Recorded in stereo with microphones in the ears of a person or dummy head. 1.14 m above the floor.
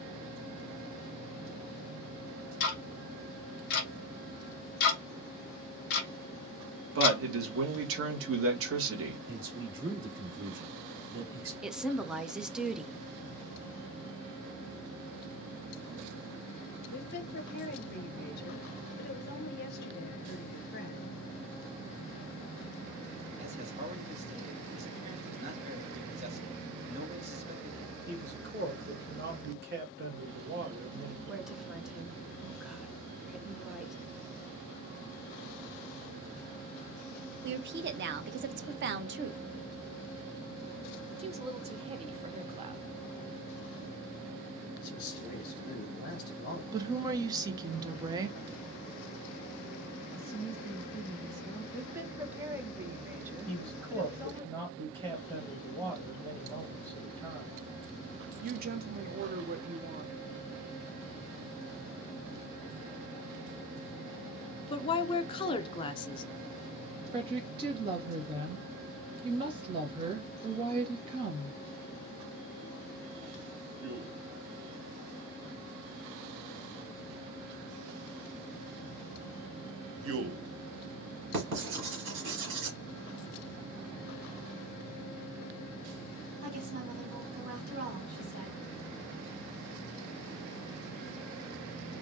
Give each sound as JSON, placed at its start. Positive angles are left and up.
{"t": 2.6, "sound": "ticking", "side_deg": 55, "distance_m": 1.1}
{"t": 7.0, "sound": "a man speaking", "side_deg": -65, "distance_m": 1.4}
{"t": 9.3, "sound": "a man speaking", "side_deg": -65, "distance_m": 2.0}
{"t": 11.6, "sound": "a woman speaking", "side_deg": 0, "distance_m": 0.5}
{"t": 16.9, "sound": "a woman speaking", "side_deg": 50, "distance_m": 0.8}
{"t": 23.4, "sound": "a man speaking", "side_deg": -40, "distance_m": 1.3}
{"t": 28.1, "sound": "a man speaking", "side_deg": -50, "distance_m": 1.5}
{"t": 31.2, "sound": "a woman speaking", "side_deg": 0, "distance_m": 0.9}
{"t": 37.4, "sound": "a woman speaking", "side_deg": -50, "distance_m": 0.7}
{"t": 41.2, "sound": "a woman speaking", "side_deg": -30, "distance_m": 0.7}
{"t": 44.8, "sound": "a man speaking", "side_deg": 50, "distance_m": 1.3}
{"t": 46.7, "sound": "a woman speaking", "side_deg": -20, "distance_m": 0.8}
{"t": 50.1, "sound": "a woman speaking", "side_deg": -65, "distance_m": 2.0}
{"t": 51.7, "sound": "a woman speaking", "side_deg": -10, "distance_m": 0.9}
{"t": 53.5, "sound": "a man speaking", "side_deg": -20, "distance_m": 1.1}
{"t": 58.4, "sound": "a woman speaking", "side_deg": -40, "distance_m": 0.6}
{"t": 64.7, "sound": "a woman speaking", "side_deg": 25, "distance_m": 0.6}
{"t": 67.1, "sound": "a woman speaking", "side_deg": -30, "distance_m": 1.6}
{"t": 73.7, "sound": "a man speaking", "side_deg": -65, "distance_m": 1.3}
{"t": 79.9, "sound": "a man speaking", "side_deg": -70, "distance_m": 0.8}
{"t": 81.3, "sound": "writing", "side_deg": -60, "distance_m": 2.5}
{"t": 86.4, "sound": "a woman speaking", "side_deg": -50, "distance_m": 2.0}